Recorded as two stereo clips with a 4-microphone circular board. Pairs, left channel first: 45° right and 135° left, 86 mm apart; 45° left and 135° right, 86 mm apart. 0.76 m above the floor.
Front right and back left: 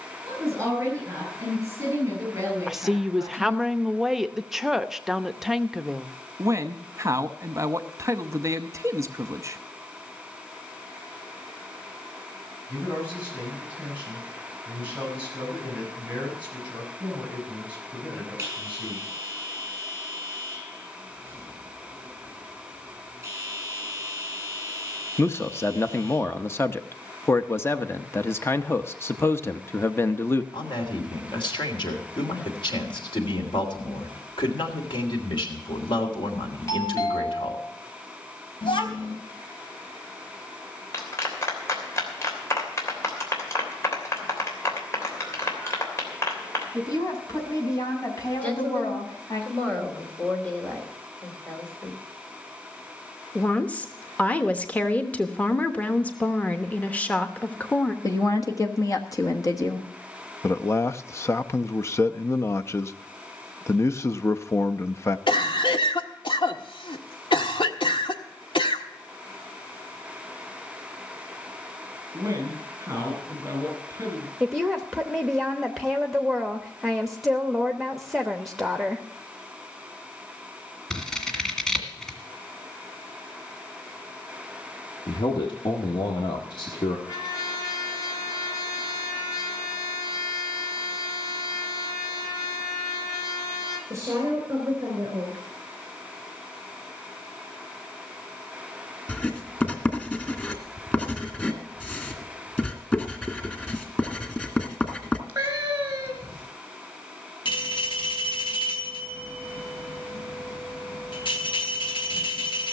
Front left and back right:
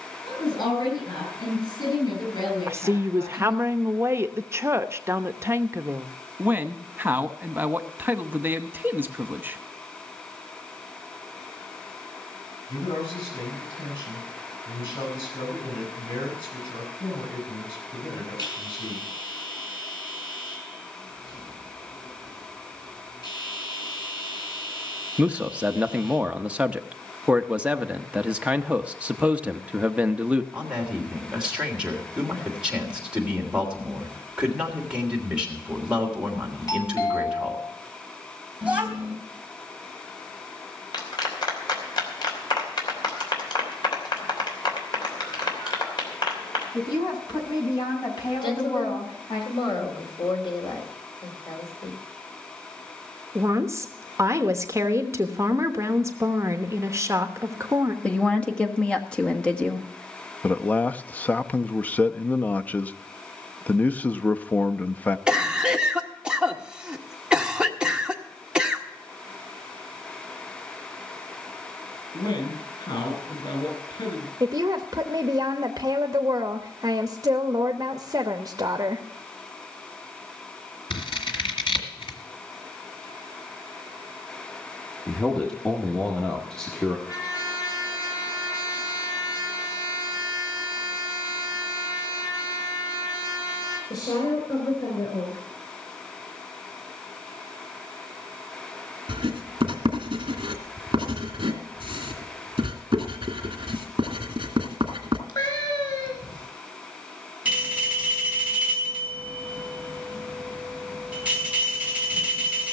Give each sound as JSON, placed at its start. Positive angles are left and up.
{"t": 0.2, "sound": "a woman speaking", "azimuth_deg": 75, "distance_m": 7.5}
{"t": 2.7, "sound": "a woman speaking", "azimuth_deg": -145, "distance_m": 0.6}
{"t": 6.4, "sound": "a man speaking", "azimuth_deg": 170, "distance_m": 0.8}
{"t": 12.7, "sound": "a man speaking", "azimuth_deg": 65, "distance_m": 6.5}
{"t": 18.4, "sound": "a bell", "azimuth_deg": 75, "distance_m": 8.0}
{"t": 25.2, "sound": "a man speaking", "azimuth_deg": -75, "distance_m": 0.7}
{"t": 30.5, "sound": "a man speaking", "azimuth_deg": -55, "distance_m": 3.0}
{"t": 36.7, "sound": "a doorbell", "azimuth_deg": 5, "distance_m": 3.0}
{"t": 38.6, "sound": "a child speaking", "azimuth_deg": -60, "distance_m": 3.5}
{"t": 40.9, "sound": "a clap", "azimuth_deg": 10, "distance_m": 3.0}
{"t": 46.7, "sound": "a woman speaking", "azimuth_deg": 5, "distance_m": 5.0}
{"t": 48.4, "sound": "a woman speaking", "azimuth_deg": 25, "distance_m": 3.0}
{"t": 53.4, "sound": "a woman speaking", "azimuth_deg": -105, "distance_m": 1.1}
{"t": 58.0, "sound": "a woman speaking", "azimuth_deg": -30, "distance_m": 1.3}
{"t": 60.4, "sound": "a man speaking", "azimuth_deg": -15, "distance_m": 0.5}
{"t": 65.3, "sound": "a cough", "azimuth_deg": -55, "distance_m": 1.3}
{"t": 72.1, "sound": "a man speaking", "azimuth_deg": 75, "distance_m": 6.0}
{"t": 74.4, "sound": "a woman speaking", "azimuth_deg": -135, "distance_m": 0.8}
{"t": 80.9, "sound": "scissors", "azimuth_deg": 40, "distance_m": 1.7}
{"t": 85.1, "sound": "a man speaking", "azimuth_deg": -35, "distance_m": 1.6}
{"t": 87.1, "sound": "a trumpet", "azimuth_deg": 0, "distance_m": 2.5}
{"t": 93.9, "sound": "a woman speaking", "azimuth_deg": 80, "distance_m": 4.0}
{"t": 99.1, "sound": "writing", "azimuth_deg": -115, "distance_m": 2.0}
{"t": 105.3, "sound": "a cat meowing", "azimuth_deg": 70, "distance_m": 2.5}
{"t": 107.5, "sound": "a bell", "azimuth_deg": -60, "distance_m": 3.5}